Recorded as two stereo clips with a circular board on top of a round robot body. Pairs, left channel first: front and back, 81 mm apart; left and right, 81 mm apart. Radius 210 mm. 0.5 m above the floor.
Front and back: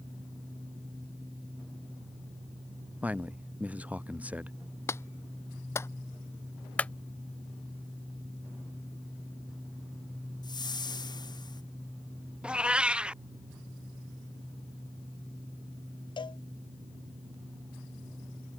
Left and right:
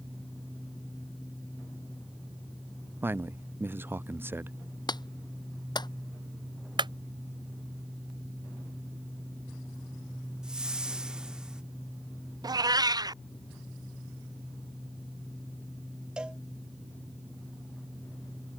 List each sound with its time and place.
3.0 s a man speaking: 125° right
4.9 s a clap: 60° left
6.8 s a clap: 70° right
10.4 s a whoosh: 10° right
12.4 s a cat meowing: 105° right
16.2 s a cowbell: 10° right